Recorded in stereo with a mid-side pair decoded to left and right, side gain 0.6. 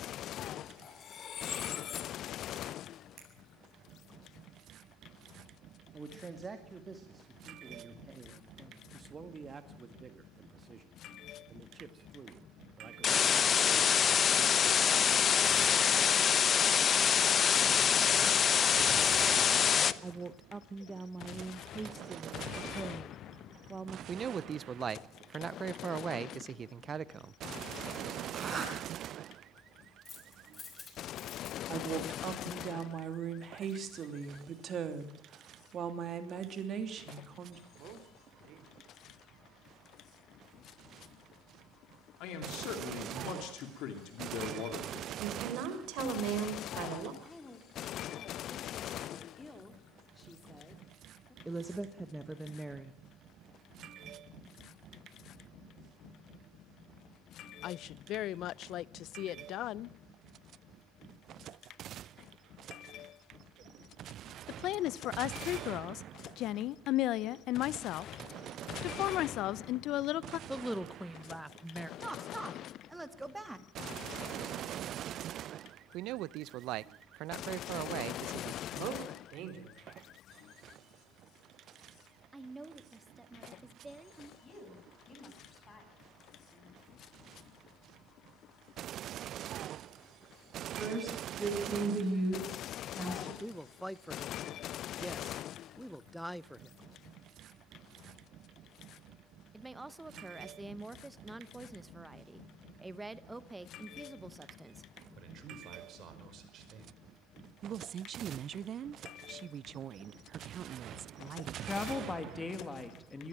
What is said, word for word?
I would transact your business with people that are paying. You swung the axe with vigor and precision, and the chips flew. But I could. I walked up and down my room hastily, preparing, while my we know what these were like, for not very far away is a heathen catacomb. I walked up and down my room hastily and perturbed, while my imagination conjured. I am certainly much too pretty to be their water. You cannot tell a man by the look. She said. Elizabeth had never been married. I should very much like to see it done. The plan is for us three girls, Jenny, Amelia, and myself, to form ourselves into a little club. The little queen laughed merrily. Stop, stop, and let's go back. We know what these were like, for not very far away is a most dangerous. I know that your stepmother is very you. You must perspire. First, the king of the youth. We will fight for him. Yes, we will die for him. It may also occur as the amorphous, non-poisonous variety, a red, opaque, infusible substance. But in true fire saw no such thing. You will sanction the measure then? She rejoined, her countenance lighted. Travel by daylight and you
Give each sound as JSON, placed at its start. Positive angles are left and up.
{"t": 0.8, "sound": "cutlery clinking", "azimuth_deg": 40, "distance_m": 2.5}
{"t": 3.2, "sound": "a finger snap", "azimuth_deg": -50, "distance_m": 8.0}
{"t": 5.9, "sound": "a man speaking", "azimuth_deg": -25, "distance_m": 2.0}
{"t": 8.9, "sound": "a man speaking", "azimuth_deg": -30, "distance_m": 1.6}
{"t": 13.0, "sound": "a hiss", "azimuth_deg": 40, "distance_m": 0.9}
{"t": 20.0, "sound": "a woman speaking", "azimuth_deg": -25, "distance_m": 0.9}
{"t": 24.1, "sound": "a man speaking", "azimuth_deg": -35, "distance_m": 0.7}
{"t": 28.3, "sound": "a zipper", "azimuth_deg": -35, "distance_m": 5.5}
{"t": 30.1, "sound": "keys jangling", "azimuth_deg": 30, "distance_m": 4.5}
{"t": 31.7, "sound": "a woman speaking", "azimuth_deg": -45, "distance_m": 3.0}
{"t": 37.7, "sound": "a man speaking", "azimuth_deg": -65, "distance_m": 3.5}
{"t": 42.2, "sound": "a man speaking", "azimuth_deg": 65, "distance_m": 2.5}
{"t": 45.2, "sound": "a woman speaking", "azimuth_deg": -65, "distance_m": 4.0}
{"t": 47.2, "sound": "a woman speaking", "azimuth_deg": 15, "distance_m": 3.0}
{"t": 51.5, "sound": "a woman speaking", "azimuth_deg": -10, "distance_m": 1.6}
{"t": 57.6, "sound": "a woman speaking", "azimuth_deg": 60, "distance_m": 0.6}
{"t": 64.5, "sound": "a woman speaking", "azimuth_deg": 60, "distance_m": 0.7}
{"t": 70.5, "sound": "a woman speaking", "azimuth_deg": -5, "distance_m": 1.2}
{"t": 72.0, "sound": "a woman speaking", "azimuth_deg": -10, "distance_m": 2.5}
{"t": 75.9, "sound": "a man speaking", "azimuth_deg": -65, "distance_m": 0.6}
{"t": 78.7, "sound": "a man speaking", "azimuth_deg": -60, "distance_m": 3.5}
{"t": 82.3, "sound": "a woman speaking", "azimuth_deg": -15, "distance_m": 2.0}
{"t": 84.4, "sound": "a woman speaking", "azimuth_deg": 25, "distance_m": 8.0}
{"t": 90.8, "sound": "a woman speaking", "azimuth_deg": -5, "distance_m": 9.5}
{"t": 93.4, "sound": "a man speaking", "azimuth_deg": 0, "distance_m": 0.7}
{"t": 99.5, "sound": "a woman speaking", "azimuth_deg": -15, "distance_m": 1.0}
{"t": 105.2, "sound": "a man speaking", "azimuth_deg": -55, "distance_m": 5.5}
{"t": 107.6, "sound": "a woman speaking", "azimuth_deg": -45, "distance_m": 0.5}
{"t": 111.6, "sound": "a woman speaking", "azimuth_deg": 20, "distance_m": 2.5}